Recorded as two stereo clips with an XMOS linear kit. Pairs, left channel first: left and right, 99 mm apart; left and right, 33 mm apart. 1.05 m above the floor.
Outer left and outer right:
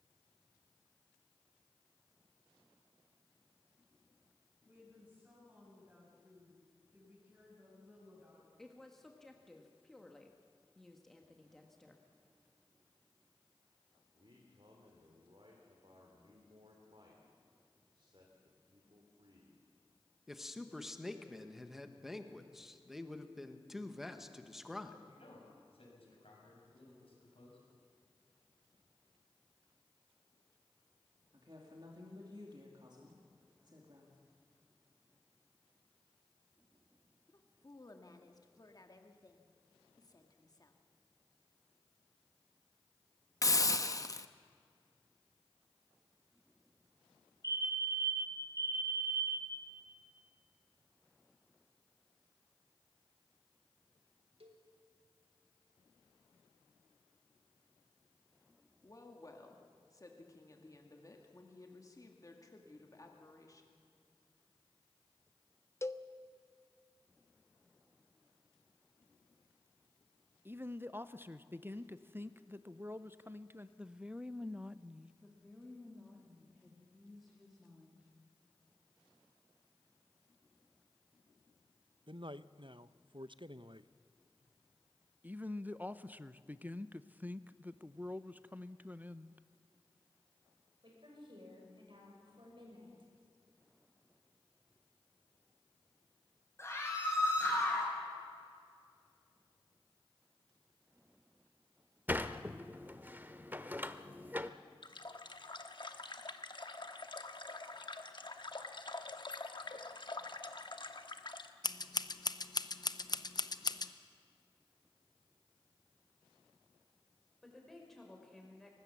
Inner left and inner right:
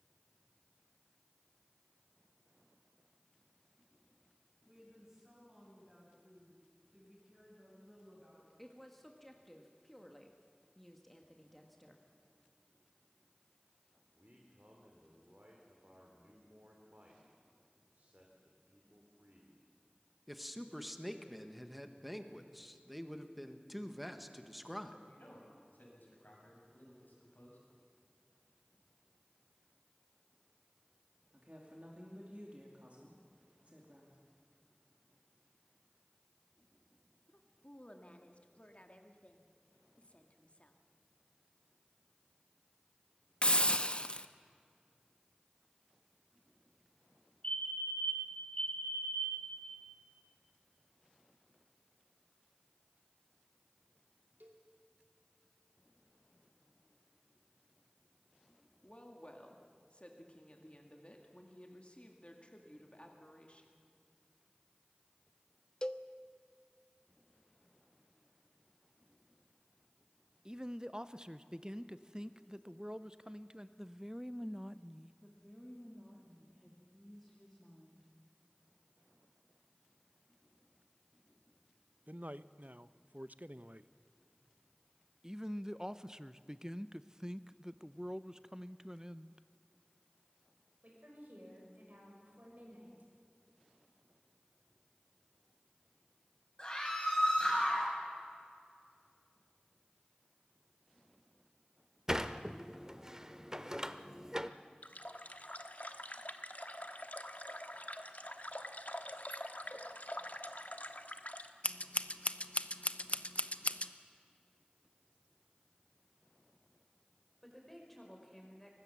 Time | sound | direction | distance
4.7 | a woman speaking | 15° right (ahead or behind) | 7 m
8.6 | a woman speaking | 5° left (ahead or behind) | 1.5 m
14.1 | a man speaking | 60° right (ahead or behind) | 2.5 m
20.3 | a man speaking | 5° right (ahead or behind) | 1.4 m
25.1 | a man speaking | 75° left (ahead or behind) | 7 m
31.3 | a woman speaking | 50° right (ahead or behind) | 2.5 m
37.3 | a woman speaking | 40° left (ahead or behind) | 1.7 m
43.4 | a hiss | 35° left (ahead or behind) | 0.7 m
47.4 | a fire alarm | 40° left (ahead or behind) | 4 m
54.4 | a cowbell | 80° right | 2.5 m
58.8 | a woman speaking | 35° left (ahead or behind) | 2 m
65.8 | a cowbell | 30° left (ahead or behind) | 0.6 m
70.5 | a man speaking | 25° right (ahead or behind) | 0.6 m
73.8 | a woman speaking | 10° right (ahead or behind) | 0.5 m
75.2 | a woman speaking | centre (ahead or behind) | 2.5 m
82.1 | a man speaking | 55° right (ahead or behind) | 0.6 m
85.2 | a man speaking | 15° right (ahead or behind) | 0.6 m
90.8 | a woman speaking | 55° right (ahead or behind) | 6 m
96.6 | a scream | 25° left (ahead or behind) | 6 m
102.1 | a sliding door | 20° right (ahead or behind) | 0.7 m
104.8 | a running tap | 55° left (ahead or behind) | 1.1 m
111.6 | scissors | 45° left (ahead or behind) | 0.7 m
117.4 | a woman speaking | 5° left (ahead or behind) | 5 m